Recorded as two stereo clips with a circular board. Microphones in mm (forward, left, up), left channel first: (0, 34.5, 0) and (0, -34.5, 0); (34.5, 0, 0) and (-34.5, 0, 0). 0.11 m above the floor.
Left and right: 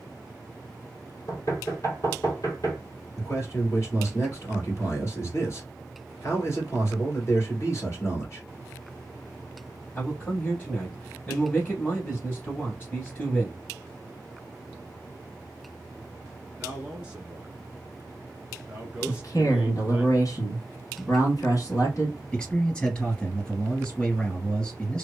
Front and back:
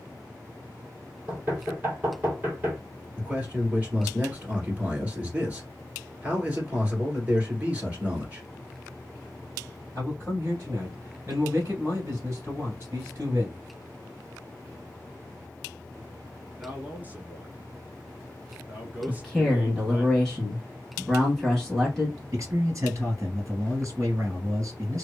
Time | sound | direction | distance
1.3 | knocking | 125° left | 1.9 m
3.2 | a man speaking | 120° left | 1.9 m
9.9 | a man speaking | 140° left | 1.9 m
16.6 | a man speaking | 145° right | 1.4 m
19.1 | a man speaking | 90° left | 1.5 m
22.3 | a man speaking | 160° left | 2.5 m